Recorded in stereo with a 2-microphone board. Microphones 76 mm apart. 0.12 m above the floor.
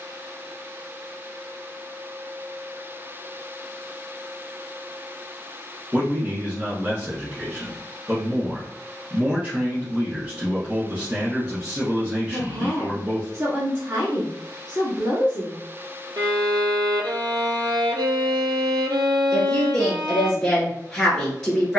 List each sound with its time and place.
5.9 s a man speaking: 15° right (ahead or behind), 1.1 m
12.3 s a woman speaking: 30° right (ahead or behind), 1.3 m
16.2 s a violin: 75° right (ahead or behind), 0.6 m
19.3 s a woman speaking: 5° left (ahead or behind), 1.5 m